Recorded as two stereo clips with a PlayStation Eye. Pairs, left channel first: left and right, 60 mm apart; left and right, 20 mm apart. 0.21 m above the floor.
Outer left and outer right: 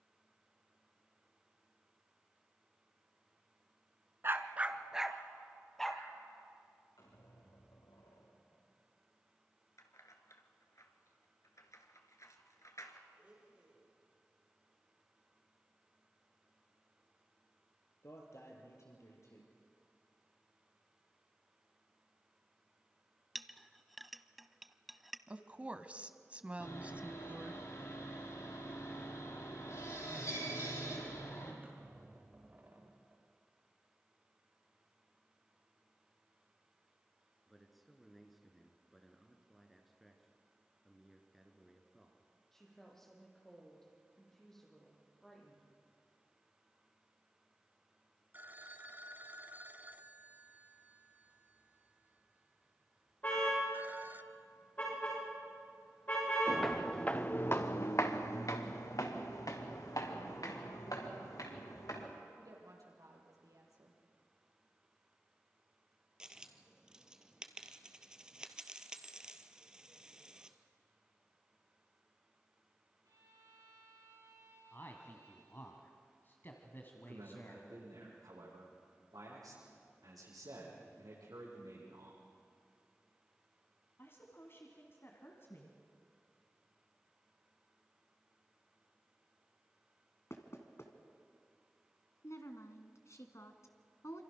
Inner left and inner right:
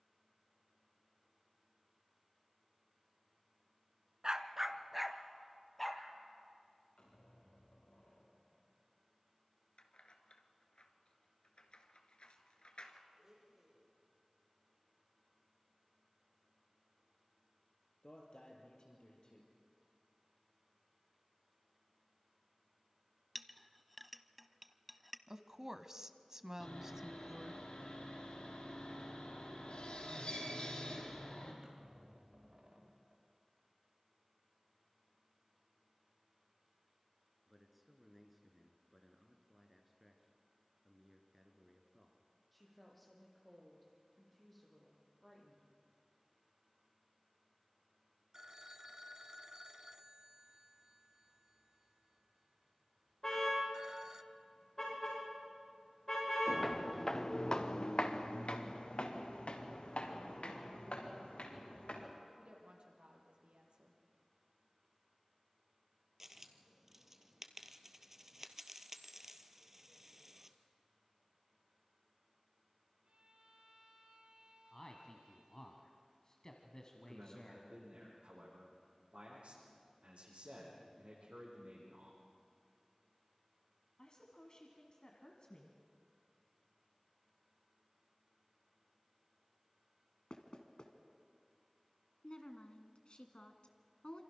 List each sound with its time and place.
4.2 s a dog barking: 40° right (ahead or behind), 1.0 m; by 6.0 s 5° left (ahead or behind), 2.5 m
7.0 s a squeak: 85° left, 8.5 m
9.8 s keys jangling: 55° left (ahead or behind), 2.0 m
13.2 s a blender: 25° right (ahead or behind), 7 m
18.0 s a man speaking: 50° left (ahead or behind), 4.5 m
23.4 s a clink: centre (ahead or behind), 0.6 m
25.3 s a woman speaking: 20° right (ahead or behind), 1.0 m
26.6 s sawing: 55° left (ahead or behind), 5 m
31.6 s a squeak: 30° right (ahead or behind), 5 m
37.5 s a man speaking: centre (ahead or behind), 3 m
42.5 s a woman speaking: 5° left (ahead or behind), 7 m
48.3 s a phone ringing: 35° right (ahead or behind), 0.9 m
53.2 s a car horn: 25° left (ahead or behind), 9 m
56.5 s footsteps: 5° right (ahead or behind), 1.4 m; by 62.0 s 75° left (ahead or behind), 7.5 m
62.4 s a woman speaking: 75° right (ahead or behind), 5.5 m
66.2 s a dropped coin: 10° right (ahead or behind), 1.3 m
73.0 s a violin: 75° right (ahead or behind), 5.5 m
74.7 s a man speaking: 35° left (ahead or behind), 1.8 m
77.1 s a man speaking: 80° right, 10 m
84.0 s a woman speaking: 40° left (ahead or behind), 2 m
90.3 s knocking: 50° left (ahead or behind), 2.0 m
92.2 s a woman speaking: 55° left (ahead or behind), 1.8 m